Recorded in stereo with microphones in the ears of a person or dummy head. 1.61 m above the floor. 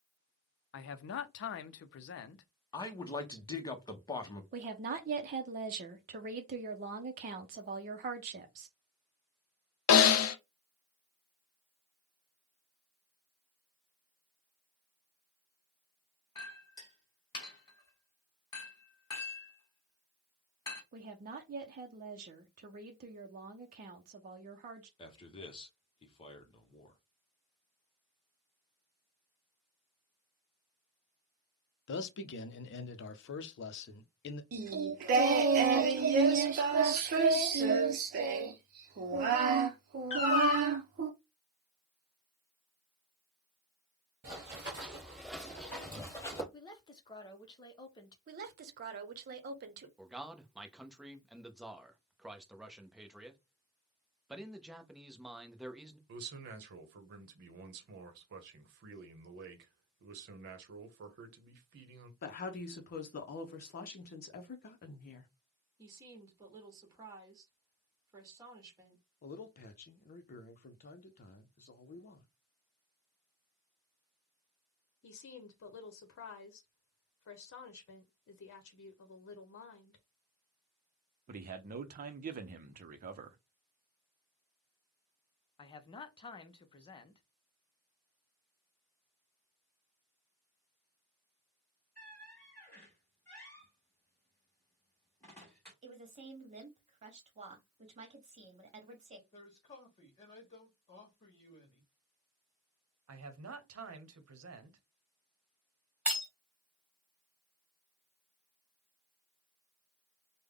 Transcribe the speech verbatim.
I have not time to present. I would like to dig up the bottom of... We have not yet had leisure to read through your long accounts of all your hardships. We have not yet had leisure to read through your long accounts of all your hardships. After this, he fired no more. Thus began and ended our first lesson in the... We left this grotto which lay open to... We left this grotto which lay open to... For God, my country, and the Tsar, cries the Russian patriot. But in the Japanese mind, there is... It was so natural for Brim to be once more splashing freely in the lake. It was so natural for her to be feeding on... But how do you suppose the Oliver Sloshingtons ever gotten here? He seemed but little surprised, for astonishment. A little patching and repairing from time to time is all we want. He seemed but little surprised, for astonishment is the attribute of a little mind. But he had no time given him to recover. I have not time to present. It was the same limp, crushed walk which Mike had seen when Edward said, "There's coffee, and I don't offer you any." I have not time to present.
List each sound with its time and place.
0.7 s a man speaking: 60° left (ahead or behind), 0.5 m
2.7 s a man speaking: 20° left (ahead or behind), 0.8 m
4.5 s a woman speaking: 40° right (ahead or behind), 0.6 m
9.9 s a snare drum: 80° left, 0.5 m
16.4 s a clink: 20° left (ahead or behind), 1.1 m
20.9 s a woman speaking: 45° right (ahead or behind), 0.6 m
25.0 s a man speaking: 25° left (ahead or behind), 0.9 m
31.9 s a man speaking: 60° left (ahead or behind), 0.6 m
34.5 s singing: 50° right (ahead or behind), 0.7 m
40.1 s a cat meowing: 30° left (ahead or behind), 0.9 m
44.2 s running footsteps: 20° right (ahead or behind), 1.7 m; by 46.4 s 15° left (ahead or behind), 2 m
46.5 s a woman speaking: 20° left (ahead or behind), 0.9 m
48.3 s a woman speaking: 55° right (ahead or behind), 0.8 m
50.0 s a man speaking: centre (ahead or behind), 0.6 m
56.1 s a man speaking: 60° right (ahead or behind), 0.9 m
62.2 s a woman speaking: 50° left (ahead or behind), 0.6 m
65.8 s a woman speaking: 20° right (ahead or behind), 1.3 m
69.2 s a man speaking: 50° left (ahead or behind), 0.7 m
75.0 s a woman speaking: 65° left (ahead or behind), 0.8 m
81.3 s a man speaking: 50° right (ahead or behind), 0.6 m
85.6 s a man speaking: 25° left (ahead or behind), 0.6 m
92.0 s a squeak: 10° left (ahead or behind), 1.5 m
95.8 s a woman speaking: 35° right (ahead or behind), 1.2 m
99.3 s a man speaking: 30° left (ahead or behind), 1.2 m
103.1 s a man speaking: 80° right, 0.8 m
106.0 s breaking glass: 10° right (ahead or behind), 1.9 m